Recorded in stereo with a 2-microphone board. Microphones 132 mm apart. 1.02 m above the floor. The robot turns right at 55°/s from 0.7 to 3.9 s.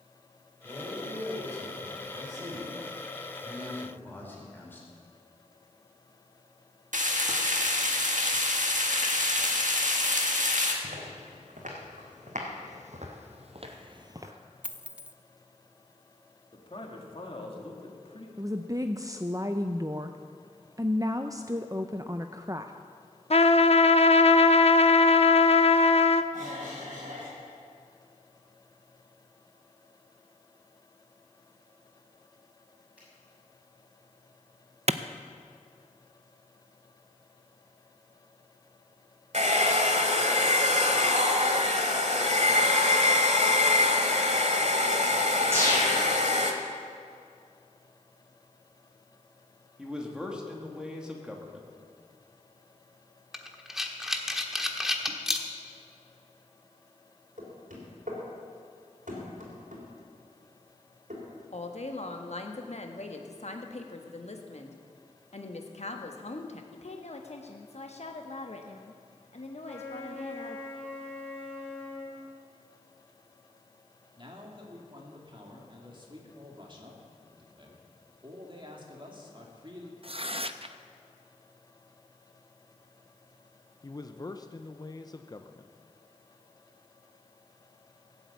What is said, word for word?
It was a big sliding door, and now stood open on a crack. He was versed in the ways of government. All day long, lines of men waited to sign the papers of enlistment. And in Miss Calver's hometown... He paid no attention, so I shouted louder at him, and the noise brought a man out of... Now that we've won the power and are sweeping all Russia, all they ask of us are free... He was versed in the ways of government.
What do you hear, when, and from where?
0.6 s a man speaking: 160° right, 4 m; by 4.9 s 15° left, 4 m
6.9 s frying: 75° right (ahead or behind), 1.8 m
10.8 s footsteps: 75° right (ahead or behind), 4 m; by 14.3 s 20° right (ahead or behind), 1.0 m
14.6 s a dropped coin: 10° right (ahead or behind), 0.6 m
16.5 s a man speaking: 45° left (ahead or behind), 2.5 m
18.4 s a woman speaking: 25° right (ahead or behind), 0.5 m
23.3 s a trumpet: 50° left (ahead or behind), 0.6 m
26.3 s a cough: 60° right (ahead or behind), 6 m
33.0 s a finger snap: 10° right (ahead or behind), 6.5 m
34.9 s a clap: 55° right (ahead or behind), 0.5 m
39.3 s a hair dryer: 60° right (ahead or behind), 1.5 m
45.5 s a whoosh: 20° right (ahead or behind), 6 m
49.8 s a man speaking: 5° right (ahead or behind), 2 m
53.3 s breathing: 5° right (ahead or behind), 1.2 m
57.4 s knocking: 85° right, 4 m
61.5 s a woman speaking: 55° left (ahead or behind), 1.4 m
66.7 s a woman speaking: 55° left (ahead or behind), 0.9 m
69.6 s a flute: 10° left (ahead or behind), 5 m
74.2 s a man speaking: 40° right (ahead or behind), 2.5 m
80.0 s tearing paper: 45° right (ahead or behind), 0.6 m
83.8 s a man speaking: 30° left (ahead or behind), 0.6 m